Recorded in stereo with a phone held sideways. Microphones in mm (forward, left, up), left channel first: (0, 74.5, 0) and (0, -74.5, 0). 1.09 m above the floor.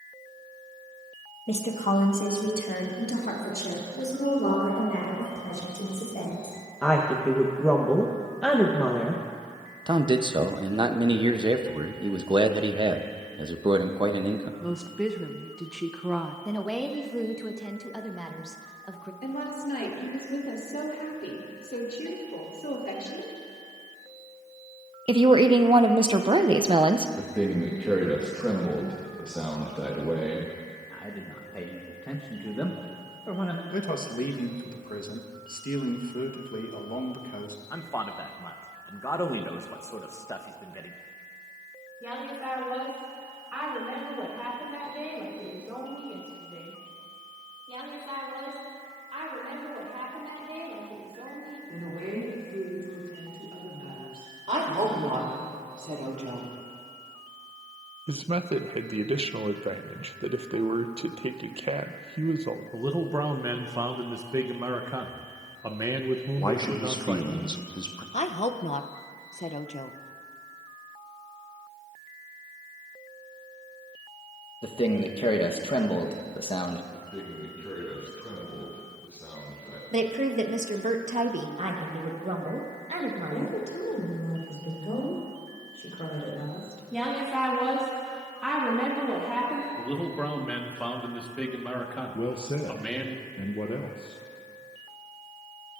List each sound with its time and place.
1.5 s a woman speaking: 40° left (ahead or behind), 1.2 m; by 6.5 s 65° left (ahead or behind), 5.5 m
6.8 s a woman speaking: 5° left (ahead or behind), 0.9 m
9.9 s a man speaking: 30° right (ahead or behind), 0.6 m
14.6 s a woman speaking: 5° right (ahead or behind), 0.6 m
16.4 s a woman speaking: 5° left (ahead or behind), 1.0 m
19.2 s a woman speaking: 75° left (ahead or behind), 2.5 m
25.1 s a woman speaking: 35° right (ahead or behind), 0.6 m
27.2 s a man speaking: 10° right (ahead or behind), 1.3 m
30.9 s a man speaking: 15° left (ahead or behind), 1.0 m
33.7 s a man speaking: 70° left (ahead or behind), 1.0 m
37.7 s a man speaking: 20° left (ahead or behind), 0.8 m
42.0 s a woman speaking: 10° right (ahead or behind), 4 m
47.7 s a woman speaking: 45° right (ahead or behind), 3 m
51.7 s a woman speaking: 65° right (ahead or behind), 2.5 m
54.5 s a woman speaking: 60° right (ahead or behind), 3 m
58.1 s a man speaking: 40° right (ahead or behind), 0.5 m
62.7 s a man speaking: 25° right (ahead or behind), 0.6 m
66.4 s a man speaking: 30° left (ahead or behind), 0.8 m
68.1 s a woman speaking: 50° left (ahead or behind), 0.5 m
74.6 s a man speaking: 40° left (ahead or behind), 1.0 m
76.9 s a man speaking: 10° left (ahead or behind), 5 m
79.9 s a woman speaking: 55° right (ahead or behind), 1.0 m
81.6 s a woman speaking: 50° right (ahead or behind), 1.2 m
83.3 s a woman speaking: 50° left (ahead or behind), 3.5 m
86.9 s a woman speaking: 5° right (ahead or behind), 1.9 m
89.8 s a man speaking: 10° left (ahead or behind), 1.2 m
92.1 s a man speaking: 35° left (ahead or behind), 0.6 m